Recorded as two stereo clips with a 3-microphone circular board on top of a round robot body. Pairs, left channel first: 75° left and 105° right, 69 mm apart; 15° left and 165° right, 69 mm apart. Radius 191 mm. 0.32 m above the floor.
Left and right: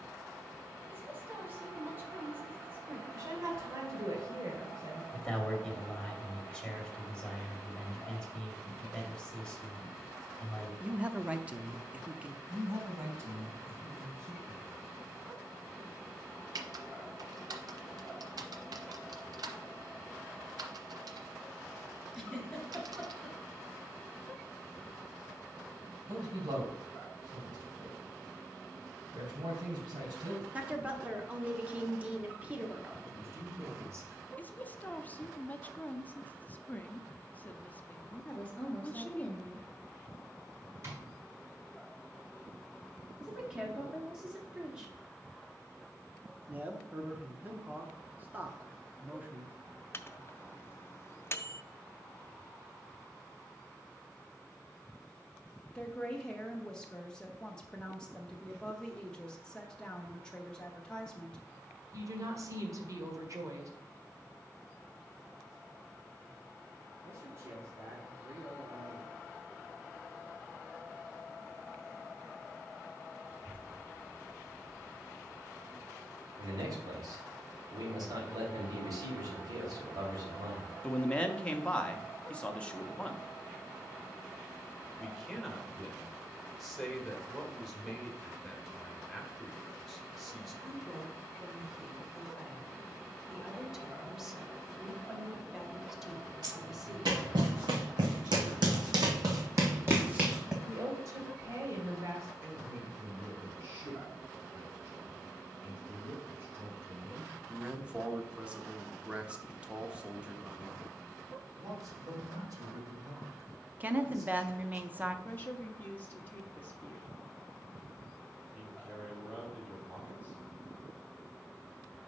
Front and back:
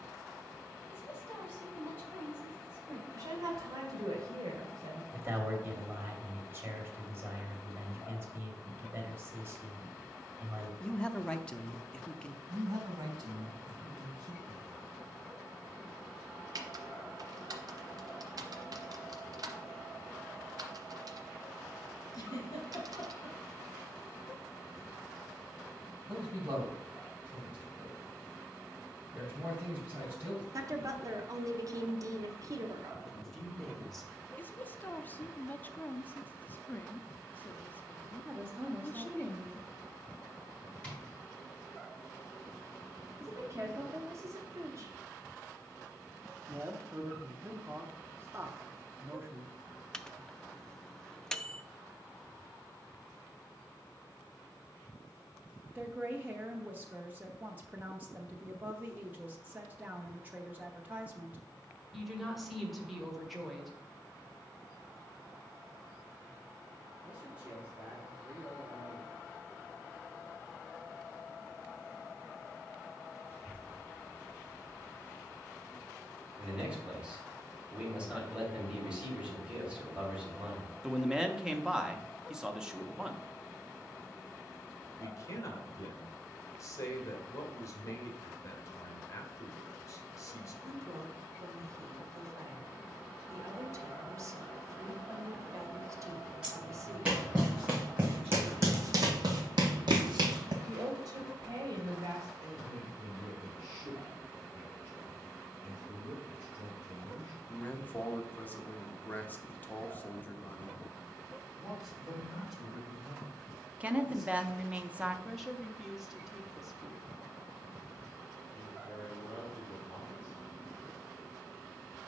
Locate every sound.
0.9 s a woman speaking: 45° right, 3 m
3.1 s a woman speaking: 145° right, 2.5 m
5.1 s a man speaking: 145° left, 1.8 m
10.8 s a man speaking: 50° right, 0.9 m
12.5 s a man speaking: 145° right, 2.5 m
16.6 s typing on a keyboard: 135° right, 0.7 m
22.1 s a giggle: 20° right, 3.5 m
26.1 s a man speaking: 100° right, 3 m
30.5 s a woman speaking: 170° right, 1.4 m
33.1 s a man speaking: 70° right, 2 m
34.4 s a woman speaking: 45° left, 0.9 m
38.2 s a woman speaking: 135° left, 1.2 m
40.8 s tapping: 60° right, 4 m
43.2 s a woman speaking: 170° right, 1.7 m
46.5 s a man speaking: 145° right, 1.1 m
49.9 s a microwave: 90° left, 0.7 m
55.8 s a woman speaking: 145° left, 1.1 m
61.9 s a woman speaking: 75° right, 2 m
67.0 s a man speaking: 105° right, 1.7 m
73.3 s a child speaking: 45° right, 2 m
76.4 s a man speaking: 90° right, 3 m
80.8 s a man speaking: 125° left, 1.1 m
85.0 s a man speaking: 15° right, 2 m
90.6 s a woman speaking: 175° left, 1.7 m
96.4 s footsteps: 85° right, 3 m; by 100.5 s 170° left, 1.4 m
100.7 s a woman speaking: 140° right, 2.5 m
102.4 s a man speaking: 50° right, 3.5 m
107.5 s a man speaking: 40° right, 1.2 m
111.6 s a man speaking: 75° right, 3.5 m
113.8 s a woman speaking: 125° right, 0.9 m
115.2 s a woman speaking: 110° left, 0.9 m
118.5 s a man speaking: 35° right, 3.5 m